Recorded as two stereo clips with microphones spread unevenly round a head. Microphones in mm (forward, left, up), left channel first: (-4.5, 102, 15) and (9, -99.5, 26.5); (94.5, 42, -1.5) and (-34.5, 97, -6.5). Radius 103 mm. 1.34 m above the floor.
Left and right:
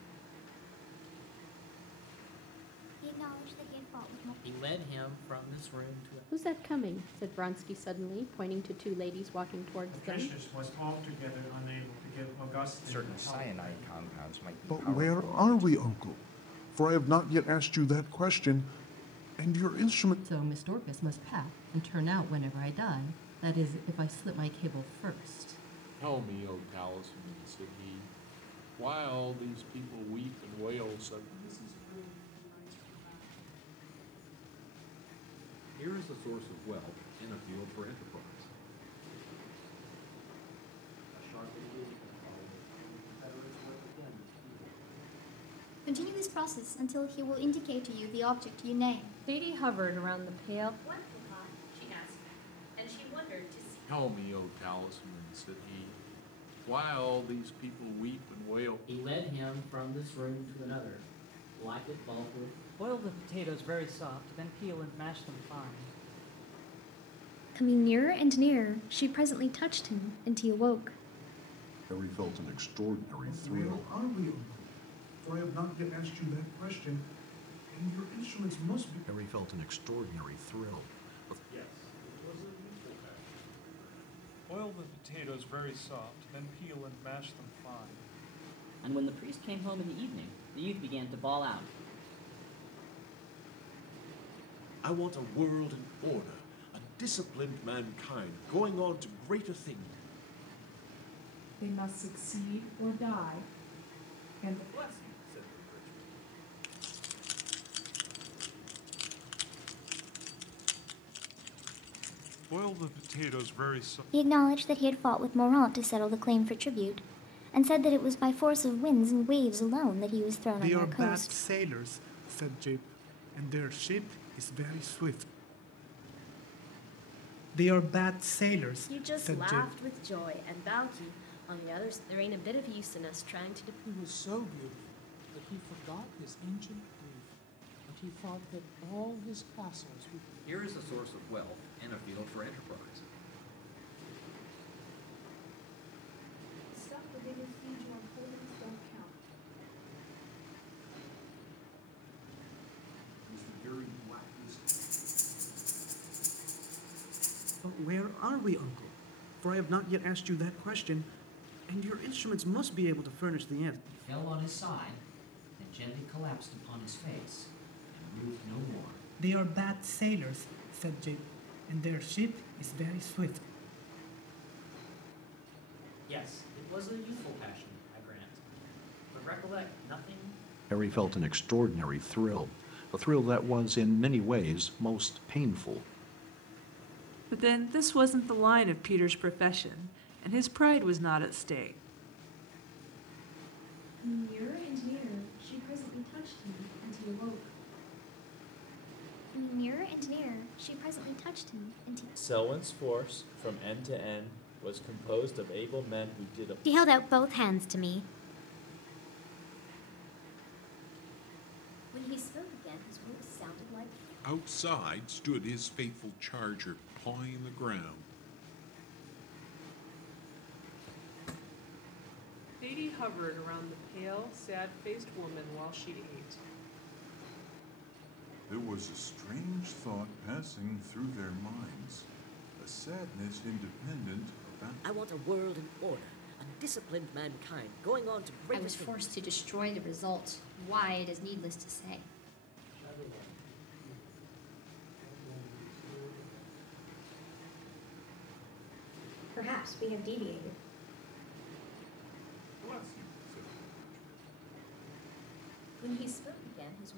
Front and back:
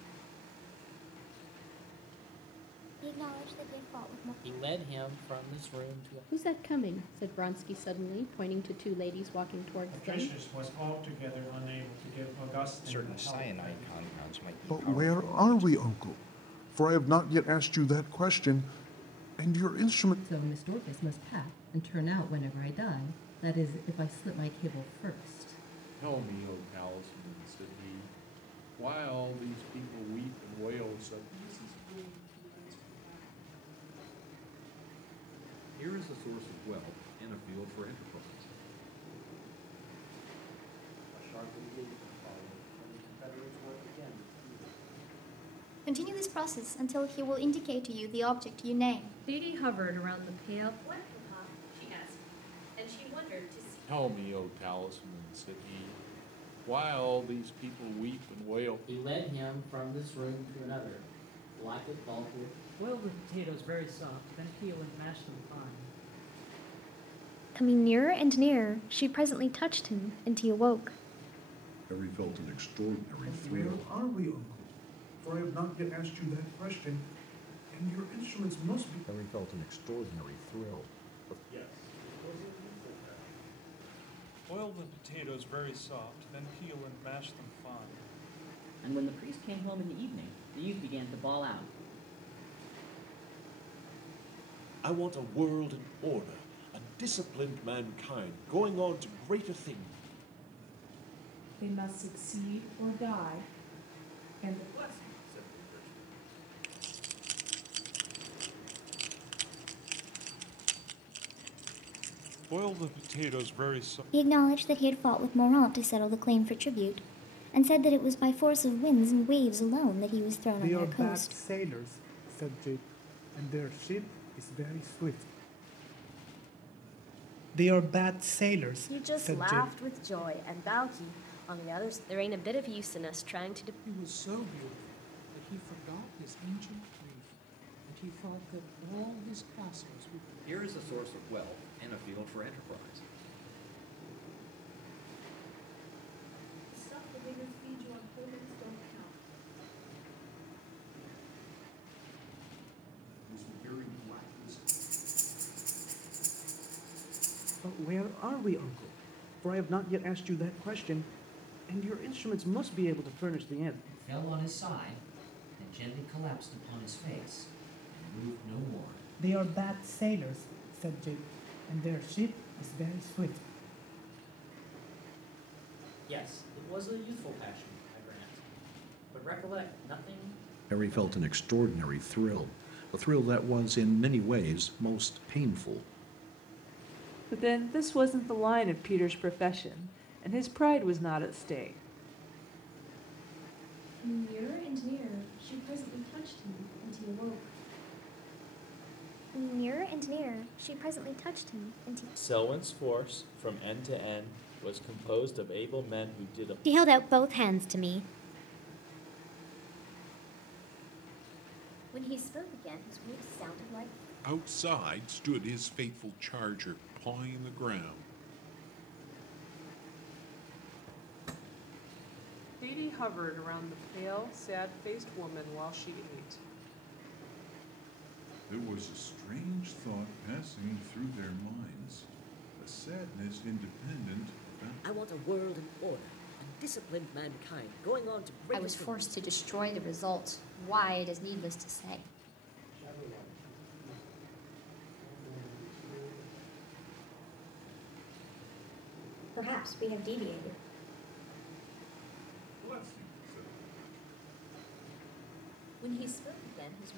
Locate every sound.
3.0 s a woman speaking: 105° left, 1.1 m; by 4.3 s 90° left, 2 m
4.4 s a man speaking: 110° left, 1.4 m
6.3 s a woman speaking: straight ahead, 0.6 m
9.9 s a man speaking: 115° left, 8 m
12.8 s a man speaking: 15° left, 1.3 m
14.7 s a man speaking: 30° left, 0.6 m
20.2 s a woman speaking: 65° right, 0.8 m
26.0 s a man speaking: 150° right, 1.3 m
31.3 s a woman speaking: 140° left, 10 m
35.8 s a man speaking: 150° left, 1.7 m
41.1 s a man speaking: 85° left, 6.5 m
45.9 s a woman speaking: 65° left, 2 m
49.3 s a woman speaking: 160° right, 1.2 m
50.8 s a woman speaking: 135° left, 10 m
53.9 s a man speaking: 120° left, 1.5 m
58.9 s a man speaking: 95° left, 4.5 m
62.8 s a man speaking: 175° right, 1.5 m
67.5 s a woman speaking: 60° left, 1.0 m
71.9 s a man speaking: 160° right, 1.4 m
73.2 s a man speaking: 85° left, 5.5 m
79.1 s a man speaking: 95° right, 0.8 m
81.5 s a man speaking: 120° left, 5 m
84.5 s a man speaking: 25° left, 1.8 m
88.8 s a man speaking: 150° right, 1.0 m
94.8 s a man speaking: 115° left, 1.6 m
101.6 s a woman speaking: 135° left, 2 m
104.7 s a man speaking: 140° left, 4.5 m
106.6 s keys jangling: 130° left, 0.6 m
112.5 s a man speaking: 110° left, 0.7 m
114.1 s a woman speaking: 10° left, 0.7 m
120.6 s a man speaking: 100° right, 0.7 m
127.5 s a man speaking: 130° left, 1.0 m
128.9 s a woman speaking: 45° left, 1.5 m
132.1 s a woman speaking: 65° left, 1.1 m
133.8 s a woman speaking: 165° left, 1.3 m
140.5 s a man speaking: 130° left, 2.5 m
146.7 s a woman speaking: 150° left, 3 m
153.3 s a man speaking: 140° left, 8.5 m
154.7 s breathing: 135° left, 2.5 m
157.6 s a man speaking: 115° right, 0.9 m
163.9 s a man speaking: 140° left, 9 m
169.2 s a man speaking: 125° right, 1.7 m
176.1 s a man speaking: 100° left, 5.5 m
180.7 s a man speaking: 170° right, 0.6 m
187.3 s a woman speaking: 110° right, 0.7 m
194.0 s a woman speaking: 100° left, 6.5 m
199.3 s a woman speaking: 80° left, 1.2 m
202.2 s a man speaking: 30° left, 1.5 m
206.7 s a woman speaking: 120° left, 0.6 m
211.9 s a woman speaking: 60° left, 3 m
214.2 s a man speaking: 135° left, 0.8 m
220.9 s a drawer: 150° left, 1.1 m
222.6 s a woman speaking: 45° left, 1.8 m
228.5 s a man speaking: 165° right, 1.5 m
234.8 s a man speaking: 50° right, 0.6 m
238.5 s a woman speaking: 45° left, 1.8 m
242.7 s a man speaking: 110° left, 3.5 m
249.4 s a woman speaking: 30° left, 5 m
252.6 s a man speaking: 145° left, 3.5 m
255.8 s a woman speaking: 35° left, 2.5 m